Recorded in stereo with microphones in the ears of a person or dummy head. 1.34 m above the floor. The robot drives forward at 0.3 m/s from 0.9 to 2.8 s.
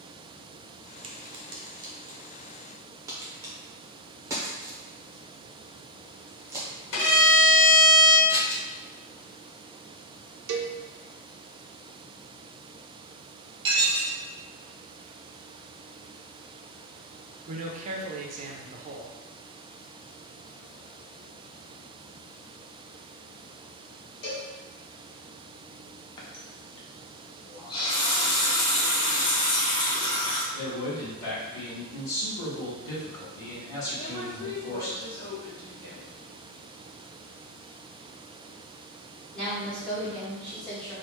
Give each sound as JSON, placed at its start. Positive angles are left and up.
{"t": 1.0, "sound": "a crack", "side_deg": -25, "distance_m": 0.5}
{"t": 6.9, "sound": "a violin", "side_deg": 65, "distance_m": 1.4}
{"t": 8.3, "sound": "scissors", "side_deg": 75, "distance_m": 1.0}
{"t": 10.5, "sound": "a cowbell", "side_deg": -70, "distance_m": 0.6}
{"t": 13.7, "sound": "dishes clattering", "side_deg": -30, "distance_m": 1.0}
{"t": 17.5, "sound": "a man speaking", "side_deg": -40, "distance_m": 0.7}
{"t": 24.2, "sound": "a cowbell", "side_deg": 55, "distance_m": 1.6}
{"t": 26.2, "sound": "a running tap", "side_deg": 25, "distance_m": 0.7}
{"t": 30.6, "sound": "a man speaking", "side_deg": 15, "distance_m": 1.8}
{"t": 34.0, "sound": "a woman speaking", "side_deg": 25, "distance_m": 1.5}
{"t": 39.3, "sound": "a woman speaking", "side_deg": 0, "distance_m": 1.6}